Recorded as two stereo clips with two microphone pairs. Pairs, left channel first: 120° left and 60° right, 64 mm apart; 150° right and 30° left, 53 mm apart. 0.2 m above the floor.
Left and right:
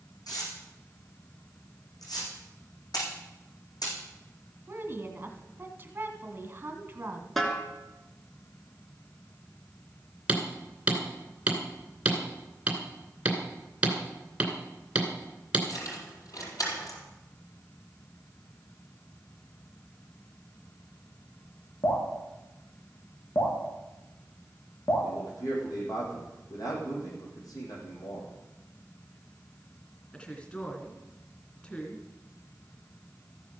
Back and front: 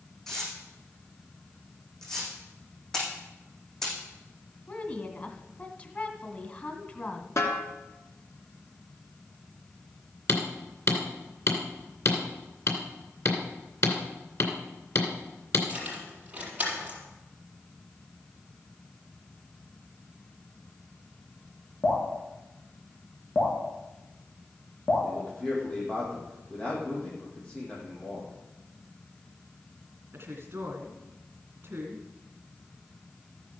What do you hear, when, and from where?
0.3 s tearing paper: 130° left, 6 m
4.7 s a woman speaking: 100° right, 1.7 m
7.4 s a snare drum: 155° right, 2.5 m
10.3 s hammering: 130° right, 2.5 m
15.7 s keys jangling: 95° left, 4.5 m
21.8 s dripping: 155° left, 5.5 m
25.0 s a man speaking: 140° left, 8 m
30.1 s a woman speaking: 50° left, 2.5 m